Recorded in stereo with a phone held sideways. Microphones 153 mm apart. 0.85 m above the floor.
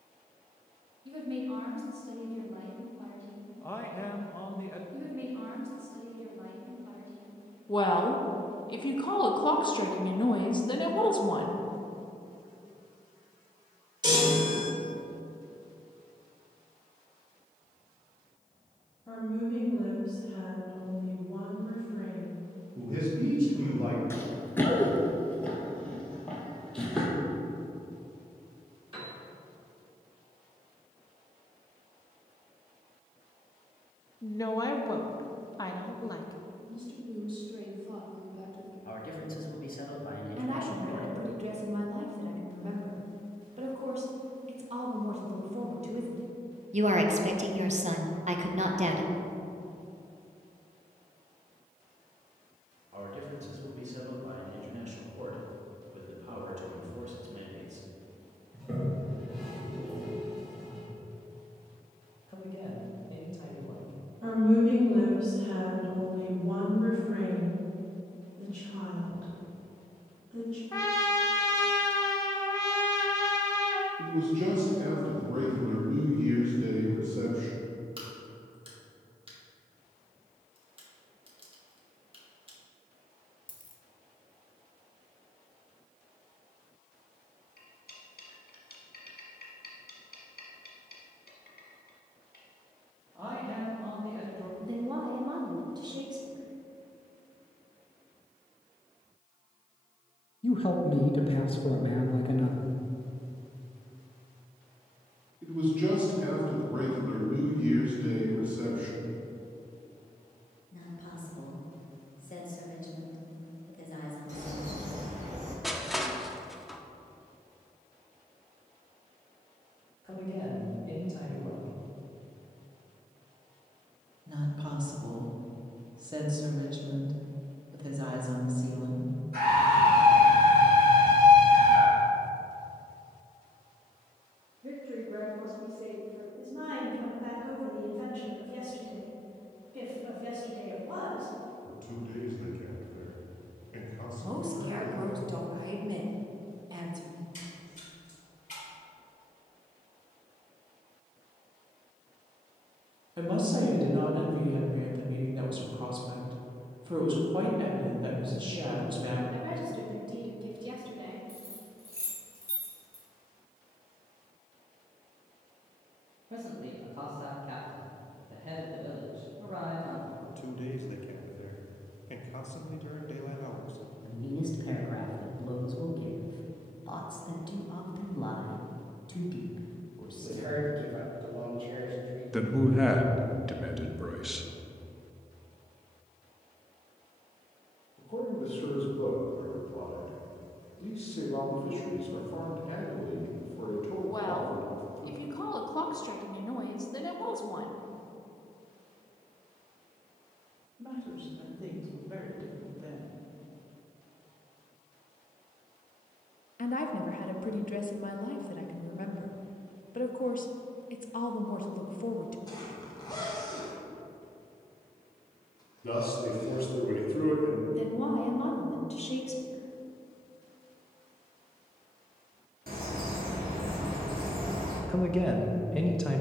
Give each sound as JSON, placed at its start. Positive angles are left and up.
{"t": 1.1, "sound": "a woman speaking", "side_deg": -30, "distance_m": 1.1}
{"t": 3.6, "sound": "a man speaking", "side_deg": 15, "distance_m": 0.6}
{"t": 4.9, "sound": "a woman speaking", "side_deg": -15, "distance_m": 1.0}
{"t": 7.7, "sound": "a woman speaking", "side_deg": 30, "distance_m": 0.6}
{"t": 14.0, "sound": "a chime", "side_deg": -30, "distance_m": 1.4}
{"t": 19.1, "sound": "a woman speaking", "side_deg": 20, "distance_m": 1.5}
{"t": 22.8, "sound": "a man speaking", "side_deg": -65, "distance_m": 2.0}
{"t": 24.1, "sound": "running footsteps", "side_deg": 15, "distance_m": 0.8}
{"t": 28.9, "sound": "a piano", "side_deg": -35, "distance_m": 2.0}
{"t": 34.2, "sound": "a woman speaking", "side_deg": 25, "distance_m": 0.6}
{"t": 36.7, "sound": "a woman speaking", "side_deg": -30, "distance_m": 1.7}
{"t": 38.9, "sound": "a man speaking", "side_deg": 70, "distance_m": 1.2}
{"t": 40.4, "sound": "a woman speaking", "side_deg": -45, "distance_m": 1.1}
{"t": 46.7, "sound": "a woman speaking", "side_deg": -50, "distance_m": 0.6}
{"t": 52.9, "sound": "a man speaking", "side_deg": -50, "distance_m": 1.5}
{"t": 58.5, "sound": "a toilet flushing", "side_deg": 0, "distance_m": 1.4}
{"t": 62.3, "sound": "a man speaking", "side_deg": 25, "distance_m": 1.2}
{"t": 64.2, "sound": "a woman speaking", "side_deg": -50, "distance_m": 2.0}
{"t": 70.7, "sound": "a trumpet", "side_deg": 25, "distance_m": 0.9}
{"t": 74.0, "sound": "a man speaking", "side_deg": -55, "distance_m": 0.9}
{"t": 78.0, "sound": "a crack", "side_deg": -35, "distance_m": 1.4}
{"t": 83.5, "sound": "a dropped coin", "side_deg": 60, "distance_m": 0.9}
{"t": 87.6, "sound": "cutlery clinking", "side_deg": 85, "distance_m": 1.3}
{"t": 93.2, "sound": "a man speaking", "side_deg": -20, "distance_m": 1.1}
{"t": 94.6, "sound": "a woman speaking", "side_deg": -25, "distance_m": 0.6}
{"t": 100.4, "sound": "a man speaking", "side_deg": 35, "distance_m": 0.7}
{"t": 105.4, "sound": "a man speaking", "side_deg": -10, "distance_m": 1.9}
{"t": 110.7, "sound": "a woman speaking", "side_deg": 60, "distance_m": 1.1}
{"t": 114.3, "sound": "a bird", "side_deg": -55, "distance_m": 1.7}
{"t": 115.6, "sound": "crushing", "side_deg": 0, "distance_m": 0.5}
{"t": 120.0, "sound": "a man speaking", "side_deg": 30, "distance_m": 2.5}
{"t": 124.3, "sound": "a woman speaking", "side_deg": -30, "distance_m": 1.1}
{"t": 129.3, "sound": "a scream", "side_deg": -75, "distance_m": 1.8}
{"t": 134.6, "sound": "a woman speaking", "side_deg": -45, "distance_m": 1.0}
{"t": 136.4, "sound": "a woman speaking", "side_deg": -55, "distance_m": 2.0}
{"t": 141.7, "sound": "a man speaking", "side_deg": 55, "distance_m": 1.5}
{"t": 144.2, "sound": "a woman speaking", "side_deg": -25, "distance_m": 1.0}
{"t": 147.3, "sound": "a splash", "side_deg": 50, "distance_m": 1.9}
{"t": 153.2, "sound": "a woman speaking", "side_deg": -30, "distance_m": 1.3}
{"t": 159.3, "sound": "a woman speaking", "side_deg": -30, "distance_m": 1.5}
{"t": 161.3, "sound": "keys jangling", "side_deg": -75, "distance_m": 2.0}
{"t": 166.3, "sound": "a man speaking", "side_deg": -50, "distance_m": 1.0}
{"t": 170.2, "sound": "a man speaking", "side_deg": 50, "distance_m": 0.7}
{"t": 174.0, "sound": "a woman speaking", "side_deg": 30, "distance_m": 1.0}
{"t": 180.2, "sound": "a man speaking", "side_deg": -30, "distance_m": 2.5}
{"t": 182.3, "sound": "a man speaking", "side_deg": 0, "distance_m": 0.6}
{"t": 188.0, "sound": "a man speaking", "side_deg": 40, "distance_m": 1.2}
{"t": 194.1, "sound": "a woman speaking", "side_deg": 25, "distance_m": 0.7}
{"t": 200.8, "sound": "a woman speaking", "side_deg": -20, "distance_m": 1.5}
{"t": 206.6, "sound": "a woman speaking", "side_deg": 60, "distance_m": 0.6}
{"t": 212.5, "sound": "a zipper", "side_deg": 25, "distance_m": 1.0}
{"t": 215.8, "sound": "a man speaking", "side_deg": 75, "distance_m": 1.4}
{"t": 217.7, "sound": "a woman speaking", "side_deg": 45, "distance_m": 0.8}
{"t": 222.7, "sound": "a bird", "side_deg": -70, "distance_m": 1.6}
{"t": 224.9, "sound": "a man speaking", "side_deg": 5, "distance_m": 0.6}